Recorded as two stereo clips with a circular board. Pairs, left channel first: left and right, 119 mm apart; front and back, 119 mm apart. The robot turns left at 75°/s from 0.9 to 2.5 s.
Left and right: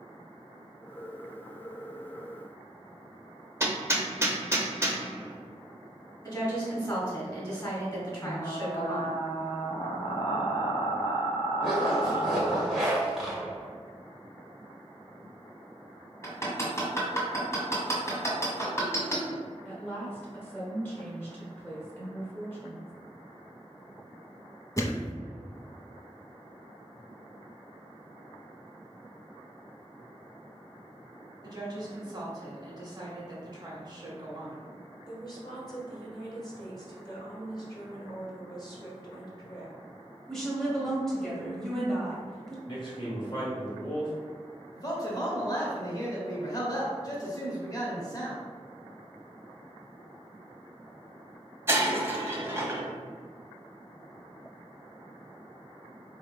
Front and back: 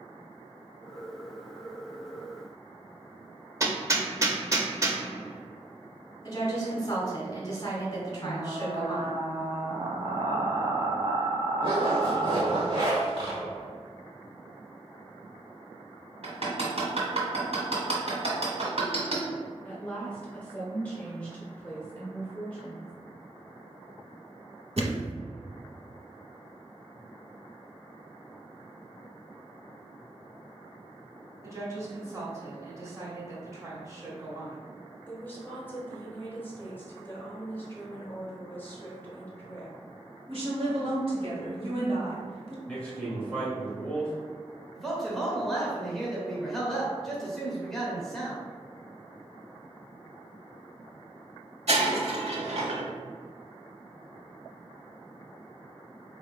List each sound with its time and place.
3.6 s hammering: 140° right, 0.8 m
6.2 s a woman speaking: 45° left, 1.8 m
8.2 s frying: 130° left, 0.6 m
11.6 s a zipper: 170° right, 1.2 m
16.2 s hammering: 155° left, 1.5 m
19.6 s a woman speaking: 60° left, 1.4 m
24.8 s a thud: 150° left, 0.9 m
31.4 s a woman speaking: 125° right, 1.5 m
35.1 s a woman speaking: 65° left, 1.5 m
40.3 s a woman speaking: 175° left, 1.4 m
42.7 s a man speaking: 75° left, 1.9 m
44.8 s a man speaking: 85° left, 1.0 m
51.7 s breaking glass: 155° right, 0.8 m